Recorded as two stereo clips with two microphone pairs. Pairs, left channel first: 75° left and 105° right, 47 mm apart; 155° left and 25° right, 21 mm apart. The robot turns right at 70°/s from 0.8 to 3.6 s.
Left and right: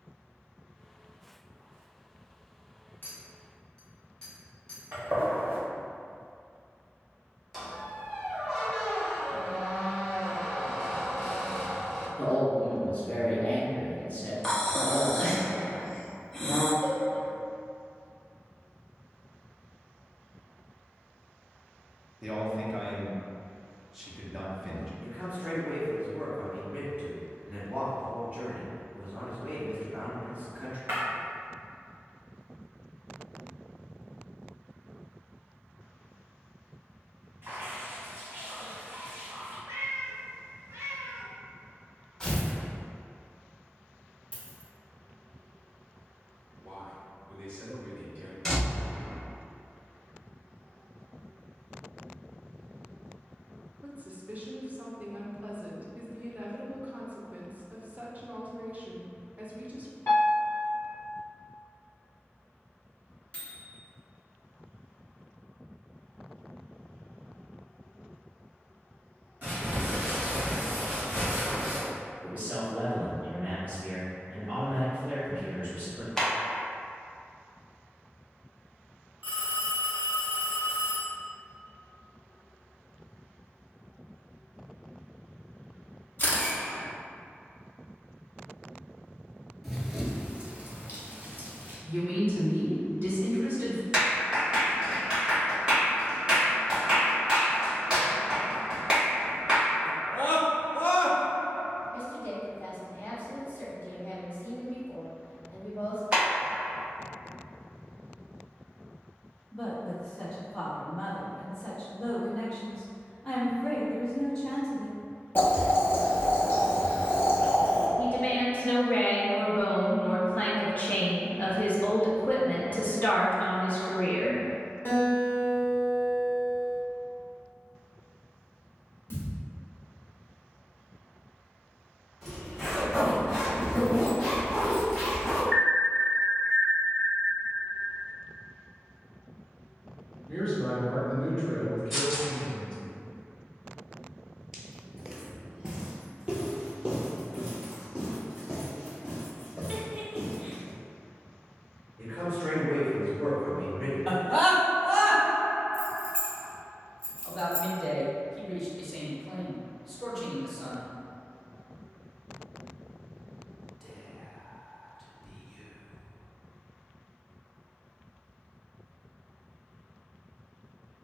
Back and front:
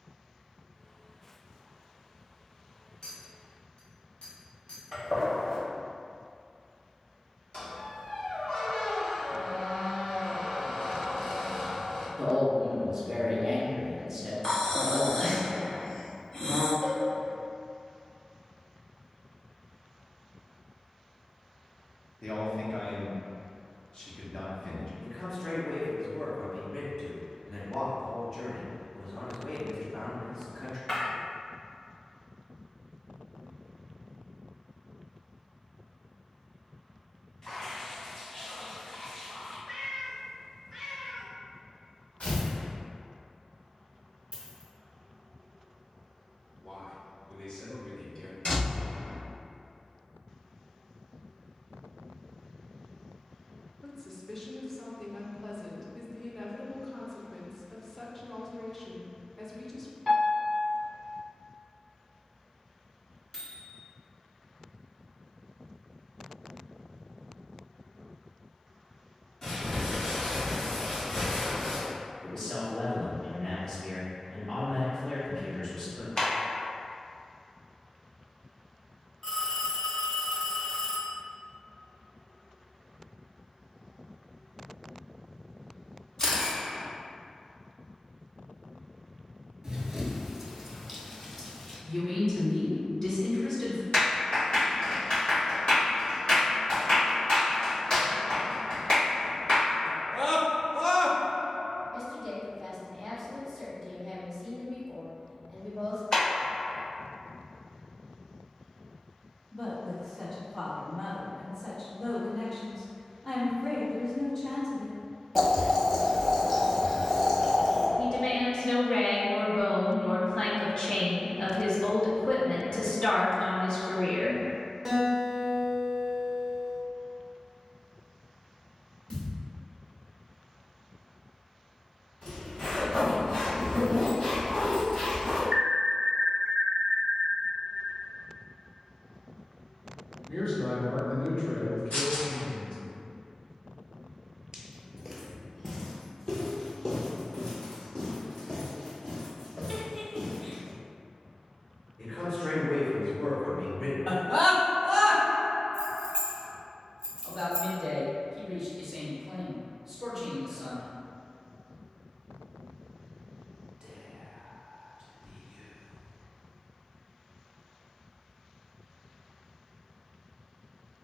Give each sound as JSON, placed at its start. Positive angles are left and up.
{"t": 3.0, "sound": "a clink", "azimuth_deg": 105, "distance_m": 0.7}
{"t": 4.9, "sound": "a gunshot", "azimuth_deg": -130, "distance_m": 0.8}
{"t": 7.5, "sound": "a squeak", "azimuth_deg": 175, "distance_m": 1.0}
{"t": 12.2, "sound": "a man speaking", "azimuth_deg": 30, "distance_m": 0.7}
{"t": 14.4, "sound": "breathing", "azimuth_deg": 150, "distance_m": 0.6}
{"t": 16.8, "sound": "a cowbell", "azimuth_deg": 145, "distance_m": 1.6}
{"t": 22.2, "sound": "a man speaking", "azimuth_deg": 180, "distance_m": 0.7}
{"t": 25.0, "sound": "a man speaking", "azimuth_deg": -130, "distance_m": 1.2}
{"t": 30.9, "sound": "breaking glass", "azimuth_deg": -140, "distance_m": 1.1}
{"t": 37.4, "sound": "dripping", "azimuth_deg": -145, "distance_m": 1.6}
{"t": 39.7, "sound": "a cat meowing", "azimuth_deg": -105, "distance_m": 0.5}
{"t": 42.2, "sound": "tearing paper", "azimuth_deg": 155, "distance_m": 0.7}
{"t": 44.3, "sound": "a dropped coin", "azimuth_deg": 10, "distance_m": 0.7}
{"t": 46.6, "sound": "a man speaking", "azimuth_deg": -150, "distance_m": 1.7}
{"t": 48.5, "sound": "a door slam", "azimuth_deg": 155, "distance_m": 1.4}
{"t": 53.8, "sound": "a woman speaking", "azimuth_deg": -115, "distance_m": 0.6}
{"t": 60.1, "sound": "a piano", "azimuth_deg": 60, "distance_m": 1.0}
{"t": 63.3, "sound": "a microwave", "azimuth_deg": 95, "distance_m": 0.6}
{"t": 69.4, "sound": "crumpling", "azimuth_deg": -155, "distance_m": 2.0}
{"t": 72.2, "sound": "a man speaking", "azimuth_deg": -150, "distance_m": 1.5}
{"t": 76.2, "sound": "a clap", "azimuth_deg": 150, "distance_m": 0.7}
{"t": 79.2, "sound": "a phone ringing", "azimuth_deg": -150, "distance_m": 1.2}
{"t": 86.2, "sound": "a camera shutter", "azimuth_deg": 95, "distance_m": 1.0}
{"t": 89.6, "sound": "running footsteps", "azimuth_deg": -20, "distance_m": 0.7}
{"t": 91.8, "sound": "a woman speaking", "azimuth_deg": -135, "distance_m": 1.6}
{"t": 93.9, "sound": "a clap", "azimuth_deg": -175, "distance_m": 1.4}
{"t": 99.8, "sound": "a scream", "azimuth_deg": 80, "distance_m": 0.5}
{"t": 101.9, "sound": "a woman speaking", "azimuth_deg": 80, "distance_m": 1.0}
{"t": 106.1, "sound": "a clap", "azimuth_deg": -165, "distance_m": 1.7}
{"t": 109.5, "sound": "a woman speaking", "azimuth_deg": 150, "distance_m": 1.1}
{"t": 115.3, "sound": "boiling", "azimuth_deg": 65, "distance_m": 0.7}
{"t": 118.0, "sound": "a woman speaking", "azimuth_deg": 120, "distance_m": 0.7}
{"t": 124.8, "sound": "a guitar", "azimuth_deg": 50, "distance_m": 0.8}
{"t": 129.1, "sound": "a thud", "azimuth_deg": 105, "distance_m": 1.0}
{"t": 132.2, "sound": "a zipper", "azimuth_deg": 165, "distance_m": 1.8}
{"t": 135.5, "sound": "an alarm", "azimuth_deg": -20, "distance_m": 0.8}
{"t": 140.3, "sound": "a man speaking", "azimuth_deg": 140, "distance_m": 1.2}
{"t": 141.9, "sound": "tearing paper", "azimuth_deg": 170, "distance_m": 0.9}
{"t": 144.5, "sound": "footsteps", "azimuth_deg": -30, "distance_m": 0.7}
{"t": 149.7, "sound": "a giggle", "azimuth_deg": -100, "distance_m": 0.5}
{"t": 152.0, "sound": "a man speaking", "azimuth_deg": -160, "distance_m": 1.7}
{"t": 154.1, "sound": "a scream", "azimuth_deg": 150, "distance_m": 1.6}
{"t": 155.7, "sound": "keys jangling", "azimuth_deg": 10, "distance_m": 0.8}
{"t": 157.2, "sound": "a man speaking", "azimuth_deg": -20, "distance_m": 0.7}
{"t": 163.8, "sound": "whispering", "azimuth_deg": -20, "distance_m": 0.8}